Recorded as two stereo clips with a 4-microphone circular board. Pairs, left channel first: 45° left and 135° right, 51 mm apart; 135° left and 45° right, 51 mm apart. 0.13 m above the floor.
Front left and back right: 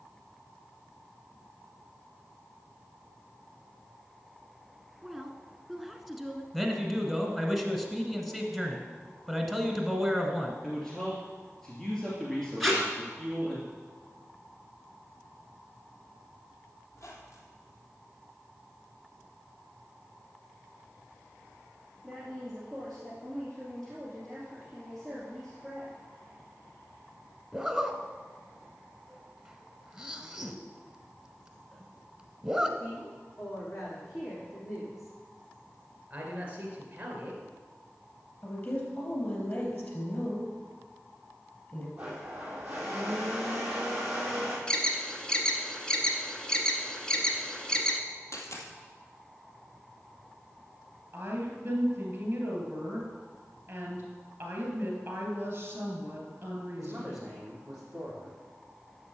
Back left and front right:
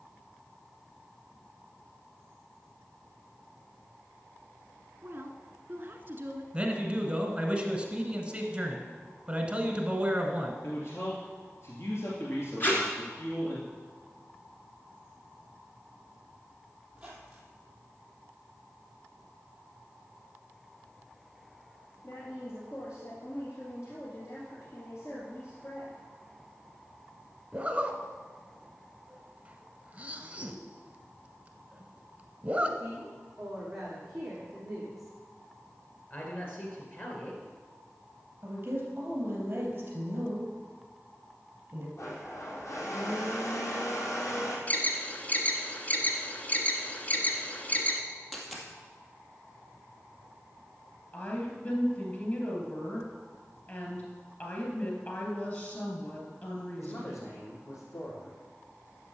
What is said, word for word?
Then if you do go, I wish you a speedy and safe journey, but I tell you to beware of one. That means, of course, that only through intelligent effort can they serve least threat. See, or rather hear the news. I do not seek to palliate. I would give all my legs to know. I've been thinking it over, and I admit I was somewhat unreasonable. His mother's name was Thorvald.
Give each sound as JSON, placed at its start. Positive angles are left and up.
{"t": 5.0, "sound": "a woman speaking", "azimuth_deg": -45, "distance_m": 1.3}
{"t": 6.5, "sound": "a man speaking", "azimuth_deg": -35, "distance_m": 1.4}
{"t": 10.6, "sound": "a man speaking", "azimuth_deg": 125, "distance_m": 2.0}
{"t": 12.6, "sound": "tape being pulled", "azimuth_deg": 130, "distance_m": 2.0}
{"t": 16.9, "sound": "a squeak", "azimuth_deg": 25, "distance_m": 1.9}
{"t": 22.0, "sound": "a woman speaking", "azimuth_deg": 130, "distance_m": 2.5}
{"t": 27.5, "sound": "a zipper", "azimuth_deg": -65, "distance_m": 1.0}
{"t": 32.8, "sound": "a woman speaking", "azimuth_deg": 40, "distance_m": 5.5}
{"t": 36.1, "sound": "a man speaking", "azimuth_deg": 165, "distance_m": 2.5}
{"t": 38.4, "sound": "a woman speaking", "azimuth_deg": 5, "distance_m": 3.5}
{"t": 42.0, "sound": "a blender", "azimuth_deg": 155, "distance_m": 2.5}
{"t": 44.7, "sound": "an alarm", "azimuth_deg": 110, "distance_m": 1.0}
{"t": 48.3, "sound": "a dropped coin", "azimuth_deg": 45, "distance_m": 1.9}
{"t": 51.1, "sound": "a woman speaking", "azimuth_deg": 175, "distance_m": 3.0}
{"t": 56.8, "sound": "a man speaking", "azimuth_deg": 145, "distance_m": 5.5}